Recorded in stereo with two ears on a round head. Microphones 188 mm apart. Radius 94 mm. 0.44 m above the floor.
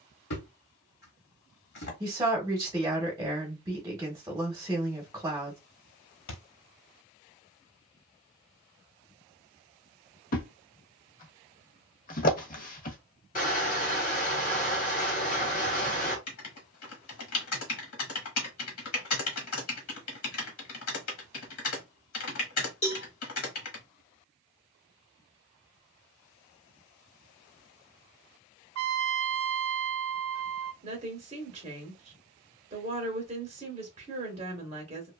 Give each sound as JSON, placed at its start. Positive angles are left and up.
{"t": 0.3, "sound": "a thud", "side_deg": 50, "distance_m": 1.2}
{"t": 2.0, "sound": "a woman speaking", "side_deg": -15, "distance_m": 0.8}
{"t": 6.3, "sound": "a thud", "side_deg": 70, "distance_m": 1.0}
{"t": 10.3, "sound": "a thud", "side_deg": 40, "distance_m": 0.8}
{"t": 13.3, "sound": "crushing", "side_deg": 35, "distance_m": 1.6}
{"t": 16.3, "sound": "writing", "side_deg": 75, "distance_m": 1.1}
{"t": 22.8, "sound": "a cowbell", "side_deg": 30, "distance_m": 1.4}
{"t": 28.8, "sound": "a trumpet", "side_deg": -75, "distance_m": 0.8}
{"t": 30.8, "sound": "a woman speaking", "side_deg": -30, "distance_m": 1.0}